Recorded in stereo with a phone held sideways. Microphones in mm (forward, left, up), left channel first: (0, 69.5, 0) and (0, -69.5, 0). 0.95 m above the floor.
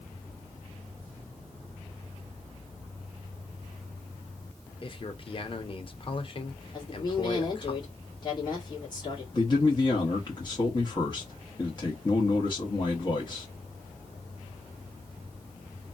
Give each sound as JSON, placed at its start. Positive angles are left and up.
{"t": 4.8, "sound": "a man speaking", "side_deg": 40, "distance_m": 0.8}
{"t": 6.7, "sound": "a woman speaking", "side_deg": 35, "distance_m": 1.8}
{"t": 9.3, "sound": "a man speaking", "side_deg": 35, "distance_m": 1.3}